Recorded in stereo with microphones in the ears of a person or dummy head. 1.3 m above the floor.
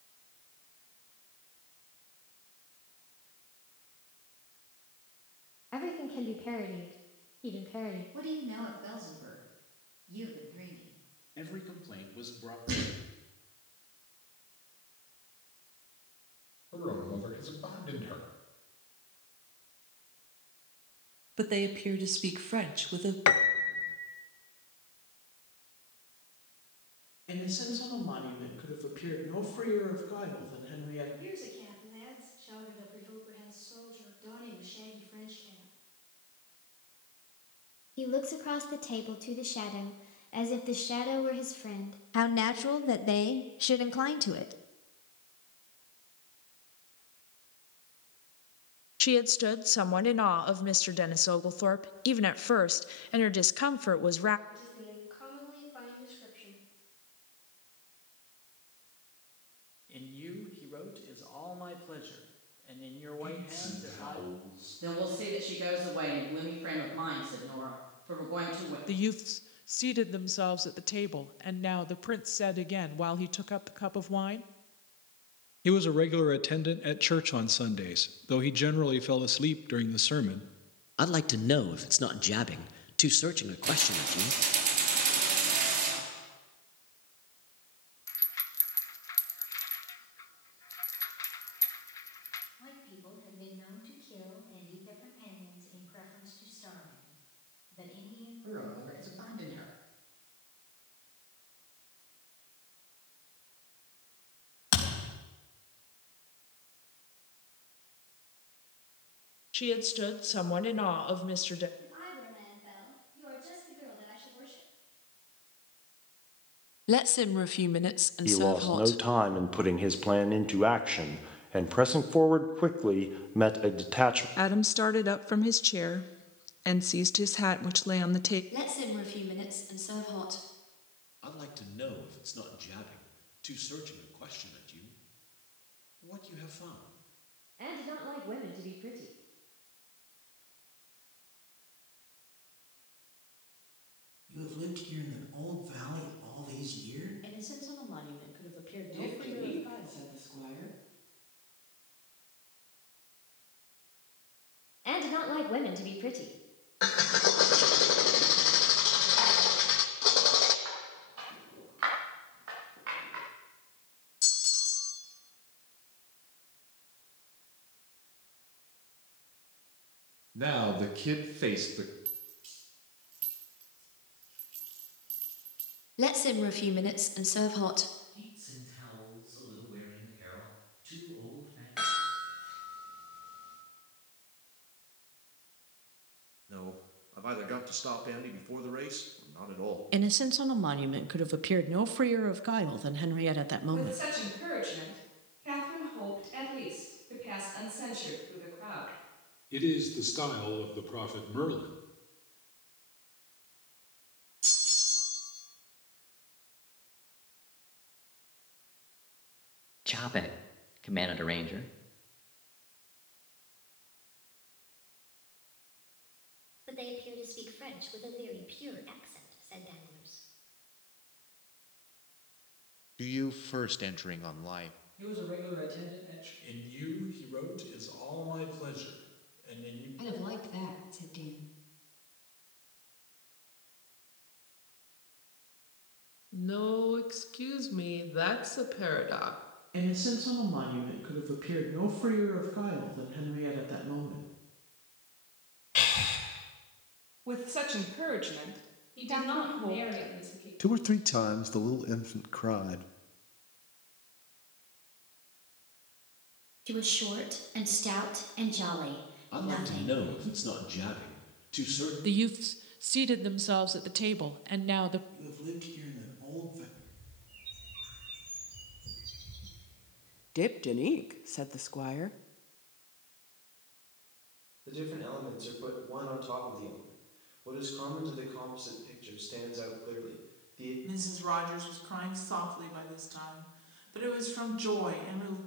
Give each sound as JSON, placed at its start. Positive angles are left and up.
{"t": 5.7, "sound": "a woman speaking", "side_deg": 10, "distance_m": 1.7}
{"t": 8.1, "sound": "a woman speaking", "side_deg": -80, "distance_m": 3.5}
{"t": 11.4, "sound": "a man speaking", "side_deg": 20, "distance_m": 3.0}
{"t": 12.7, "sound": "a thud", "side_deg": -70, "distance_m": 8.0}
{"t": 16.7, "sound": "a man speaking", "side_deg": 35, "distance_m": 6.0}
{"t": 21.4, "sound": "a woman speaking", "side_deg": -40, "distance_m": 1.1}
{"t": 23.3, "sound": "a piano", "side_deg": 80, "distance_m": 1.3}
{"t": 27.3, "sound": "a woman speaking", "side_deg": 55, "distance_m": 4.0}
{"t": 31.2, "sound": "a woman speaking", "side_deg": -15, "distance_m": 4.5}
{"t": 38.0, "sound": "a woman speaking", "side_deg": 40, "distance_m": 1.2}
{"t": 42.1, "sound": "a woman speaking", "side_deg": 80, "distance_m": 0.8}
{"t": 49.0, "sound": "a woman speaking", "side_deg": 70, "distance_m": 0.6}
{"t": 54.5, "sound": "a woman speaking", "side_deg": 0, "distance_m": 8.0}
{"t": 59.9, "sound": "a man speaking", "side_deg": 10, "distance_m": 2.0}
{"t": 63.2, "sound": "a man speaking", "side_deg": 15, "distance_m": 7.0}
{"t": 64.8, "sound": "a woman speaking", "side_deg": -80, "distance_m": 2.5}
{"t": 68.9, "sound": "a woman speaking", "side_deg": 60, "distance_m": 0.5}
{"t": 75.7, "sound": "a man speaking", "side_deg": 50, "distance_m": 0.7}
{"t": 81.0, "sound": "a man speaking", "side_deg": 40, "distance_m": 0.6}
{"t": 83.6, "sound": "keys jangling", "side_deg": -45, "distance_m": 1.9}
{"t": 88.1, "sound": "a rattle", "side_deg": 20, "distance_m": 0.7}
{"t": 92.6, "sound": "a woman speaking", "side_deg": 20, "distance_m": 7.0}
{"t": 98.4, "sound": "a man speaking", "side_deg": -75, "distance_m": 9.0}
{"t": 104.7, "sound": "a thud", "side_deg": 80, "distance_m": 4.0}
{"t": 109.5, "sound": "a woman speaking", "side_deg": 35, "distance_m": 1.3}
{"t": 111.8, "sound": "a woman speaking", "side_deg": -30, "distance_m": 9.5}
{"t": 116.9, "sound": "a woman speaking", "side_deg": 80, "distance_m": 0.6}
{"t": 118.2, "sound": "a man speaking", "side_deg": 0, "distance_m": 0.9}
{"t": 124.4, "sound": "a woman speaking", "side_deg": 20, "distance_m": 0.5}
{"t": 128.5, "sound": "a woman speaking", "side_deg": 90, "distance_m": 3.5}
{"t": 131.2, "sound": "a man speaking", "side_deg": 60, "distance_m": 3.0}
{"t": 137.6, "sound": "a woman speaking", "side_deg": -40, "distance_m": 1.8}
{"t": 144.3, "sound": "a man speaking", "side_deg": -90, "distance_m": 5.5}
{"t": 147.2, "sound": "a woman speaking", "side_deg": 35, "distance_m": 3.5}
{"t": 148.9, "sound": "a woman speaking", "side_deg": -30, "distance_m": 9.0}
{"t": 154.8, "sound": "a woman speaking", "side_deg": 35, "distance_m": 2.5}
{"t": 156.8, "sound": "a drill", "side_deg": 65, "distance_m": 1.1}
{"t": 160.7, "sound": "footsteps", "side_deg": -80, "distance_m": 8.0}
{"t": 164.2, "sound": "a bell", "side_deg": 75, "distance_m": 3.0}
{"t": 170.3, "sound": "a man speaking", "side_deg": -70, "distance_m": 1.5}
{"t": 172.1, "sound": "a rattle", "side_deg": -40, "distance_m": 5.5}
{"t": 176.0, "sound": "a woman speaking", "side_deg": 75, "distance_m": 1.6}
{"t": 178.1, "sound": "a man speaking", "side_deg": -60, "distance_m": 6.5}
{"t": 181.8, "sound": "a chime", "side_deg": 0, "distance_m": 9.5}
{"t": 186.5, "sound": "a man speaking", "side_deg": -55, "distance_m": 1.6}
{"t": 189.9, "sound": "a woman speaking", "side_deg": -65, "distance_m": 0.8}
{"t": 193.7, "sound": "a woman speaking", "side_deg": -45, "distance_m": 7.0}
{"t": 199.5, "sound": "a man speaking", "side_deg": 15, "distance_m": 3.5}
{"t": 204.4, "sound": "a bell", "side_deg": -35, "distance_m": 8.0}
{"t": 209.9, "sound": "a man speaking", "side_deg": 5, "distance_m": 1.3}
{"t": 216.7, "sound": "a woman speaking", "side_deg": -10, "distance_m": 3.5}
{"t": 223.0, "sound": "a man speaking", "side_deg": 35, "distance_m": 0.8}
{"t": 225.0, "sound": "a man speaking", "side_deg": -60, "distance_m": 10.0}
{"t": 226.4, "sound": "a man speaking", "side_deg": 55, "distance_m": 4.5}
{"t": 230.0, "sound": "a woman speaking", "side_deg": 80, "distance_m": 5.0}
{"t": 236.3, "sound": "a woman speaking", "side_deg": 75, "distance_m": 1.6}
{"t": 239.7, "sound": "a woman speaking", "side_deg": -75, "distance_m": 2.0}
{"t": 245.8, "sound": "breathing", "side_deg": 40, "distance_m": 2.5}
{"t": 247.3, "sound": "a woman speaking", "side_deg": -30, "distance_m": 1.7}
{"t": 249.0, "sound": "a woman speaking", "side_deg": 30, "distance_m": 6.5}
{"t": 250.6, "sound": "a man speaking", "side_deg": 40, "distance_m": 0.8}
{"t": 256.7, "sound": "a woman speaking", "side_deg": -40, "distance_m": 2.5}
{"t": 259.3, "sound": "a man speaking", "side_deg": 50, "distance_m": 2.5}
{"t": 262.0, "sound": "a woman speaking", "side_deg": -60, "distance_m": 0.7}
{"t": 265.1, "sound": "a man speaking", "side_deg": -55, "distance_m": 4.0}
{"t": 266.8, "sound": "a bird", "side_deg": -45, "distance_m": 3.0}
{"t": 270.4, "sound": "a woman speaking", "side_deg": 40, "distance_m": 0.5}
{"t": 274.7, "sound": "a man speaking", "side_deg": -25, "distance_m": 4.5}
{"t": 280.8, "sound": "a woman speaking", "side_deg": -75, "distance_m": 3.0}